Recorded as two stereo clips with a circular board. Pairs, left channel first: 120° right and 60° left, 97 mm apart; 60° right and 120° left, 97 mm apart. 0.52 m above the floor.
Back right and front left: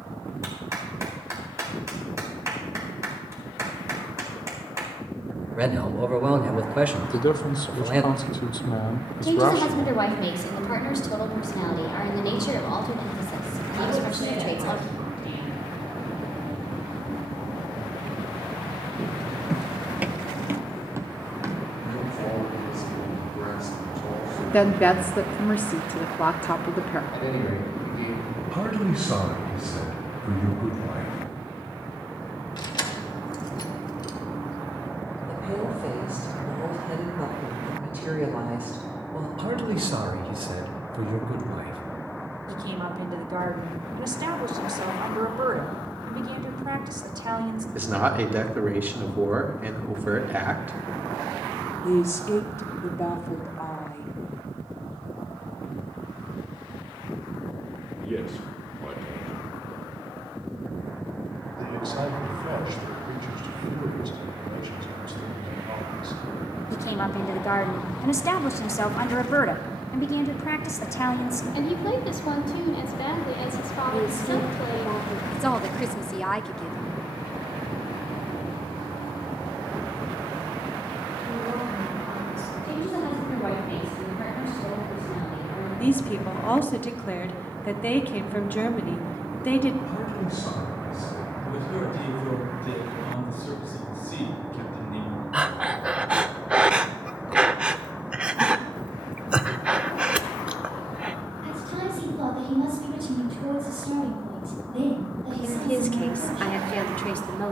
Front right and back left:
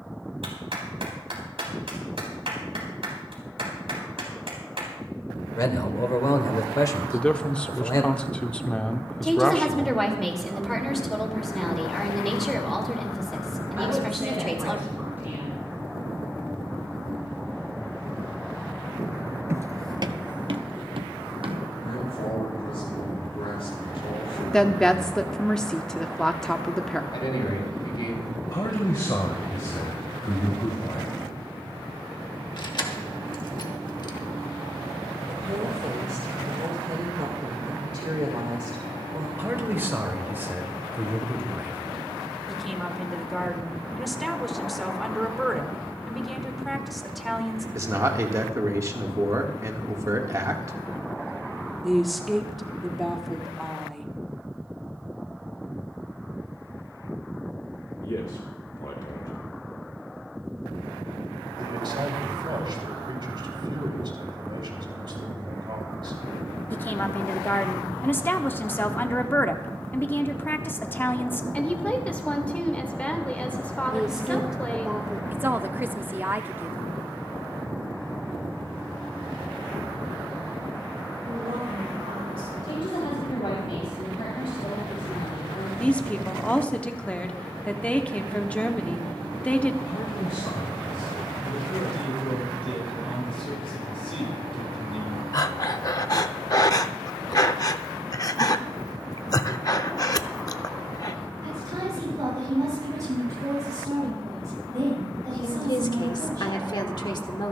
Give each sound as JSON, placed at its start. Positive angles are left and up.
{"t": 0.4, "sound": "a clap", "azimuth_deg": 115, "distance_m": 3.5}
{"t": 5.5, "sound": "a man speaking", "azimuth_deg": -15, "distance_m": 1.4}
{"t": 7.0, "sound": "a man speaking", "azimuth_deg": -135, "distance_m": 0.9}
{"t": 9.2, "sound": "a woman speaking", "azimuth_deg": -150, "distance_m": 2.0}
{"t": 13.8, "sound": "a woman speaking", "azimuth_deg": 50, "distance_m": 5.0}
{"t": 19.5, "sound": "footsteps", "azimuth_deg": 145, "distance_m": 0.5}
{"t": 21.7, "sound": "a man speaking", "azimuth_deg": -70, "distance_m": 8.5}
{"t": 24.5, "sound": "a woman speaking", "azimuth_deg": -130, "distance_m": 0.6}
{"t": 27.1, "sound": "a man speaking", "azimuth_deg": -90, "distance_m": 3.5}
{"t": 28.5, "sound": "a man speaking", "azimuth_deg": -20, "distance_m": 1.9}
{"t": 32.6, "sound": "keys jangling", "azimuth_deg": -90, "distance_m": 1.4}
{"t": 35.3, "sound": "a woman speaking", "azimuth_deg": 125, "distance_m": 2.0}
{"t": 39.4, "sound": "a man speaking", "azimuth_deg": 55, "distance_m": 1.5}
{"t": 42.5, "sound": "a woman speaking", "azimuth_deg": 30, "distance_m": 1.4}
{"t": 47.8, "sound": "a man speaking", "azimuth_deg": 110, "distance_m": 1.5}
{"t": 51.8, "sound": "a woman speaking", "azimuth_deg": -150, "distance_m": 1.3}
{"t": 58.0, "sound": "a man speaking", "azimuth_deg": -30, "distance_m": 1.6}
{"t": 61.6, "sound": "a man speaking", "azimuth_deg": 90, "distance_m": 3.5}
{"t": 66.7, "sound": "a woman speaking", "azimuth_deg": -105, "distance_m": 0.9}
{"t": 71.5, "sound": "a woman speaking", "azimuth_deg": -135, "distance_m": 1.2}
{"t": 73.9, "sound": "a woman speaking", "azimuth_deg": -165, "distance_m": 0.9}
{"t": 75.3, "sound": "a woman speaking", "azimuth_deg": 165, "distance_m": 0.7}
{"t": 81.2, "sound": "a woman speaking", "azimuth_deg": 120, "distance_m": 4.5}
{"t": 82.6, "sound": "a woman speaking", "azimuth_deg": -55, "distance_m": 3.5}
{"t": 85.8, "sound": "a woman speaking", "azimuth_deg": -110, "distance_m": 0.9}
{"t": 89.8, "sound": "a man speaking", "azimuth_deg": -80, "distance_m": 2.5}
{"t": 91.4, "sound": "a man speaking", "azimuth_deg": -55, "distance_m": 8.5}
{"t": 95.3, "sound": "breathing", "azimuth_deg": -15, "distance_m": 0.5}
{"t": 101.4, "sound": "a woman speaking", "azimuth_deg": 70, "distance_m": 8.5}
{"t": 105.4, "sound": "a woman speaking", "azimuth_deg": -50, "distance_m": 1.4}